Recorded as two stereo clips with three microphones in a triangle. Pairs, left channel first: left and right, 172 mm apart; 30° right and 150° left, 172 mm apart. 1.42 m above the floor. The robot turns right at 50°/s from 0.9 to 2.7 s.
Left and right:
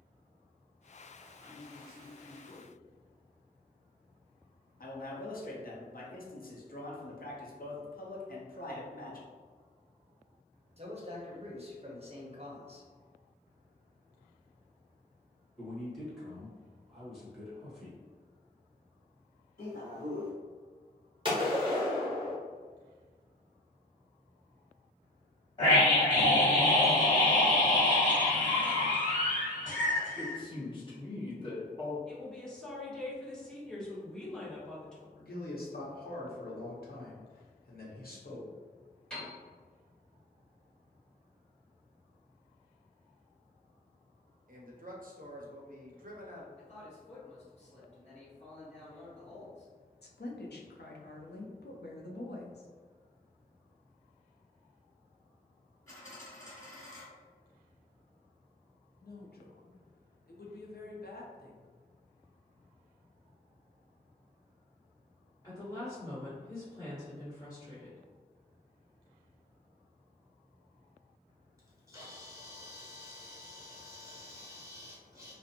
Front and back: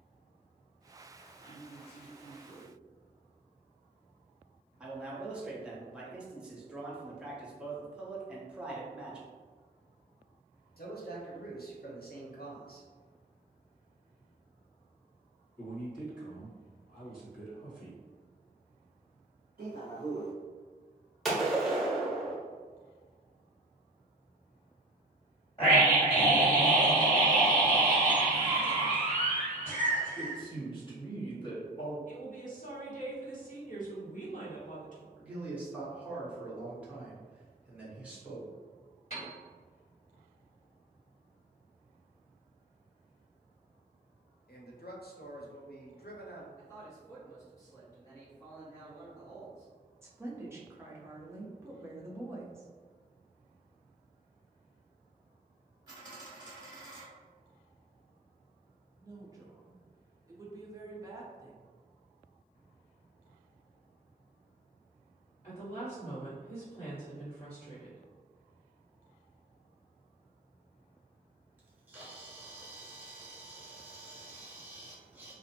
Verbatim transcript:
I will now illustrate them by instances drawn from the practice both of public and private magic. So was Doctor Bruce from the same cause. But when he did come, I was a bit huffy. It seems to me that all... It will be a sorry day for the seniors when we line up on the tour. Gilius thought hard for a long time, and then he spoke. In the drugstores will be driven out. I thought his foot must have slipped, and then he'd fallen down one of the holes. Splendid, she cried heartily. But where are the boys? No, John. It would be a very bad thing. At the last moment, his plans had been frustrated.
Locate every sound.
1.4 s a man speaking: 10° right, 1.0 m; by 2.7 s 55° left, 1.0 m
4.8 s a man speaking: 65° left, 0.7 m
10.8 s a man speaking: 40° right, 0.7 m
15.6 s a man speaking: straight ahead, 1.5 m
19.6 s a man speaking: 125° left, 0.6 m
21.2 s a gunshot: 120° right, 0.7 m
25.6 s a scream: 35° left, 1.7 m
30.2 s a man speaking: 30° left, 1.0 m
32.1 s a woman speaking: 5° left, 0.9 m
35.2 s a man speaking: 70° left, 0.9 m
39.1 s a piano: 5° left, 1.6 m
44.5 s a man speaking: 55° right, 0.5 m
46.6 s a man speaking: 40° left, 0.8 m
50.0 s a woman speaking: 75° left, 0.5 m
55.9 s a dropped coin: 130° left, 1.5 m
59.0 s a woman speaking: 85° left, 0.5 m
65.4 s a woman speaking: 25° left, 1.3 m
71.6 s a camera shutter: 140° right, 0.7 m